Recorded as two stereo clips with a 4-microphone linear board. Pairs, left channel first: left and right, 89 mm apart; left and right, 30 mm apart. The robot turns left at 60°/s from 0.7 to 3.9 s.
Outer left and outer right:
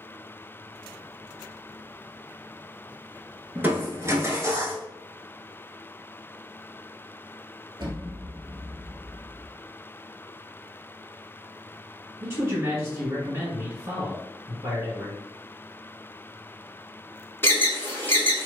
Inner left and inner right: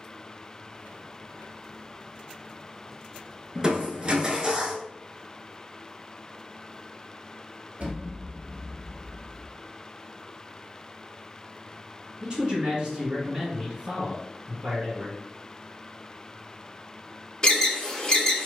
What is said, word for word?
"Which would your Majesty recommend me to follow?" inquired Edward.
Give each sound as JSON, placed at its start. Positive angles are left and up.
{"t": 3.5, "sound": "crushing", "side_deg": -15, "distance_m": 0.6}
{"t": 7.8, "sound": "an explosion", "side_deg": -50, "distance_m": 1.0}
{"t": 12.2, "sound": "a man speaking", "side_deg": -25, "distance_m": 1.8}
{"t": 17.4, "sound": "an alarm", "side_deg": 25, "distance_m": 0.9}